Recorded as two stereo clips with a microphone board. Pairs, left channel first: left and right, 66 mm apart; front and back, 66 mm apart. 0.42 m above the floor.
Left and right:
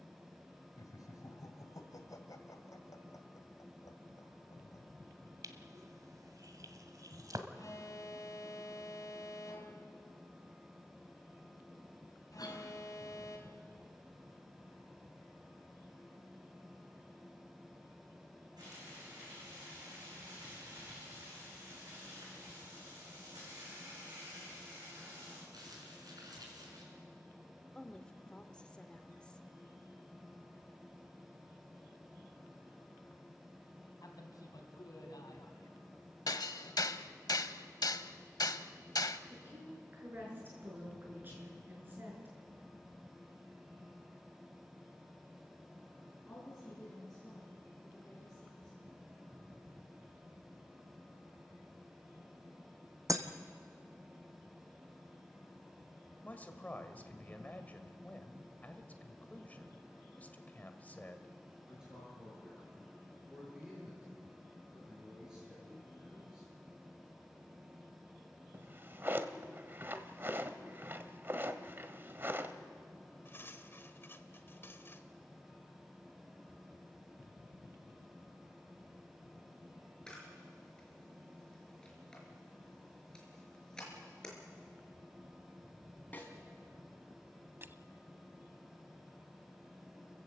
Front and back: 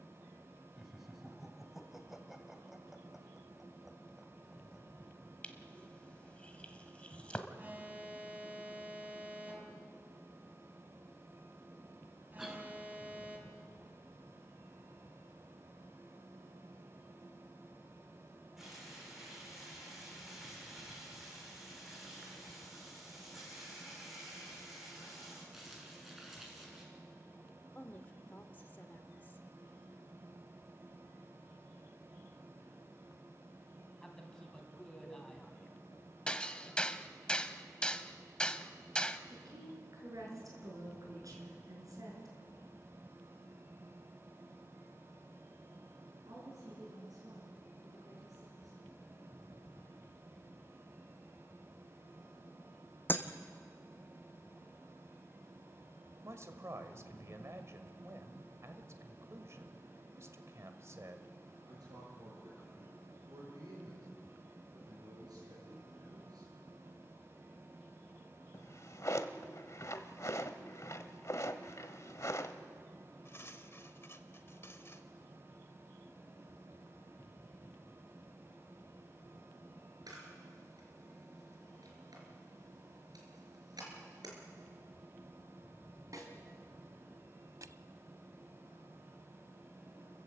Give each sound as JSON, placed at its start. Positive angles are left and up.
{"t": 0.8, "sound": "laughter", "azimuth_deg": 95, "distance_m": 2.5}
{"t": 5.4, "sound": "crushing", "azimuth_deg": -70, "distance_m": 1.5}
{"t": 7.6, "sound": "an alarm", "azimuth_deg": 120, "distance_m": 3.5}
{"t": 12.4, "sound": "a cough", "azimuth_deg": 90, "distance_m": 6.0}
{"t": 18.6, "sound": "frying", "azimuth_deg": -95, "distance_m": 9.5}
{"t": 25.5, "sound": "crumpling", "azimuth_deg": -95, "distance_m": 5.5}
{"t": 27.8, "sound": "a woman speaking", "azimuth_deg": 25, "distance_m": 0.8}
{"t": 34.0, "sound": "a man speaking", "azimuth_deg": 80, "distance_m": 3.5}
{"t": 36.3, "sound": "hammering", "azimuth_deg": 75, "distance_m": 0.8}
{"t": 39.3, "sound": "a woman speaking", "azimuth_deg": -150, "distance_m": 6.5}
{"t": 46.3, "sound": "a woman speaking", "azimuth_deg": 170, "distance_m": 5.0}
{"t": 53.1, "sound": "breaking glass", "azimuth_deg": -60, "distance_m": 1.5}
{"t": 56.2, "sound": "a man speaking", "azimuth_deg": 150, "distance_m": 1.8}
{"t": 61.7, "sound": "a man speaking", "azimuth_deg": -170, "distance_m": 7.5}
{"t": 68.5, "sound": "a drawer", "azimuth_deg": -35, "distance_m": 1.1}
{"t": 73.2, "sound": "cutlery clinking", "azimuth_deg": 40, "distance_m": 1.1}
{"t": 80.1, "sound": "a camera shutter", "azimuth_deg": 170, "distance_m": 5.0}
{"t": 86.1, "sound": "a snare drum", "azimuth_deg": 155, "distance_m": 3.5}
{"t": 87.6, "sound": "crushing", "azimuth_deg": -145, "distance_m": 0.7}